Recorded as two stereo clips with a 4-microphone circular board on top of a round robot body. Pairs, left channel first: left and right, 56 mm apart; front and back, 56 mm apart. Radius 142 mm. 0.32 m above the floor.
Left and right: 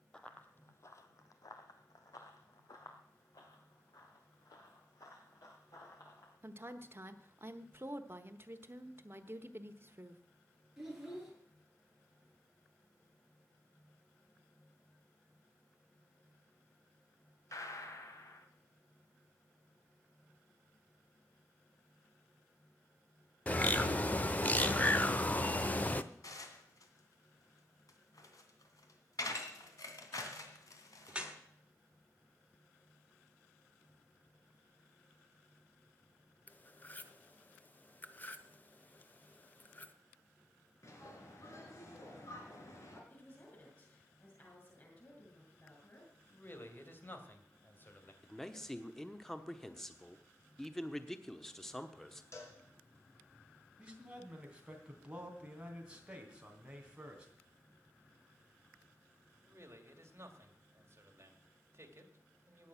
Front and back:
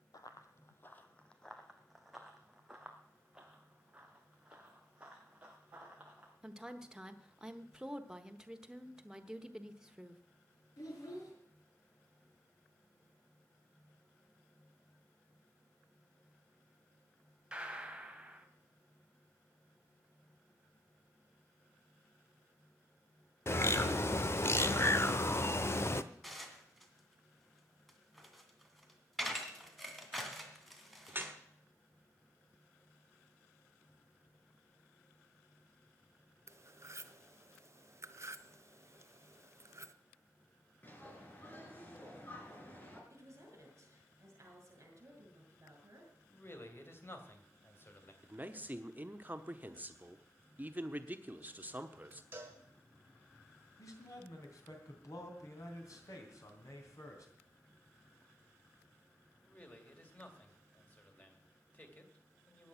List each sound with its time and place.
0.1 s running footsteps: 15° left, 1.1 m; by 6.3 s 115° left, 6.5 m
6.4 s a woman speaking: 105° right, 1.3 m
10.8 s a child speaking: 5° right, 6.5 m
17.5 s a gunshot: 110° left, 2 m
23.5 s a bird: 35° left, 1.0 m
26.2 s dishes clattering: 90° left, 2.5 m
31.1 s dripping: 150° right, 1.6 m
36.5 s cutlery clinking: 150° left, 1.0 m
40.8 s a bird: 60° left, 3.5 m
43.1 s a woman speaking: 145° left, 6 m
46.3 s a man speaking: 40° left, 3 m
48.2 s a man speaking: 170° left, 1.2 m
52.3 s a cowbell: 125° left, 2.5 m
53.8 s a man speaking: 20° right, 3 m
59.4 s a man speaking: 55° right, 3 m